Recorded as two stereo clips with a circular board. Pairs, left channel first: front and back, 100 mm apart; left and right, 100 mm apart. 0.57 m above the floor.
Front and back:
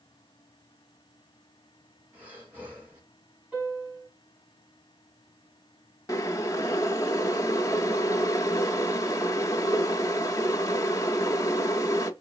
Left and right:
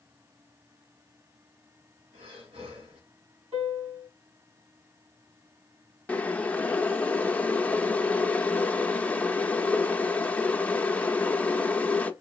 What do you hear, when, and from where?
2.1 s breathing: 105° right, 2.0 m
3.5 s a piano: 105° right, 3 m
6.1 s boiling: 25° left, 0.6 m